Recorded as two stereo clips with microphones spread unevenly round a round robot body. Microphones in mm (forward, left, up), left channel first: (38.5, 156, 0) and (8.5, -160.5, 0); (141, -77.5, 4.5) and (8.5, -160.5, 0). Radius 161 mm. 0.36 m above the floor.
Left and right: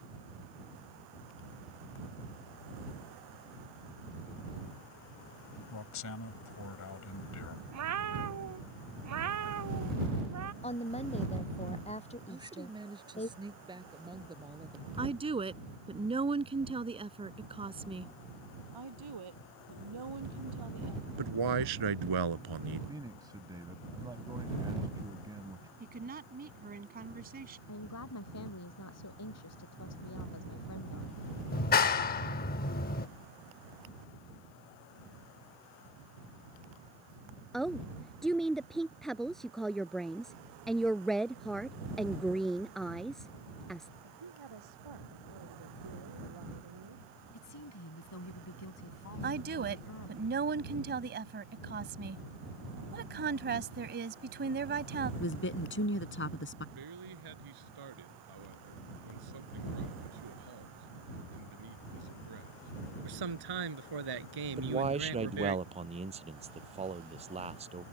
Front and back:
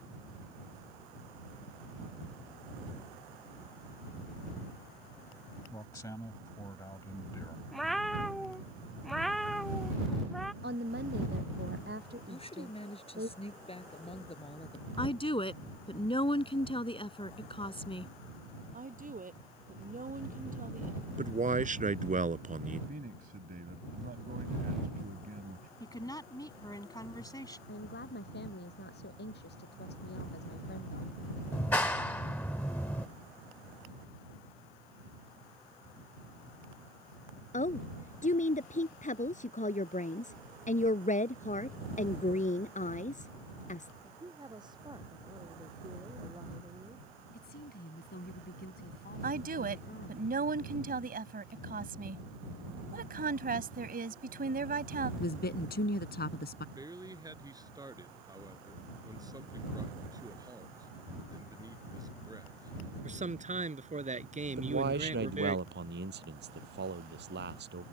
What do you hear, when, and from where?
5.7 s a man speaking: 105° left
7.7 s a cat meowing: 55° right
10.6 s a woman speaking: 155° left
12.3 s a woman speaking: 20° right
15.0 s a woman speaking: 25° right
18.7 s a woman speaking: 115° right
21.2 s a man speaking: 115° right
22.9 s a man speaking: 175° right
25.8 s a woman speaking: 35° right
27.7 s a woman speaking: 45° left
31.5 s a clap: 105° left
37.5 s a woman speaking: 5° right
44.0 s a woman speaking: 85° right
47.3 s a woman speaking: 50° left
49.2 s a woman speaking: 150° right
55.2 s a woman speaking: 30° left
56.8 s a man speaking: 80° right
63.0 s a man speaking: 110° right
64.6 s a man speaking: 170° right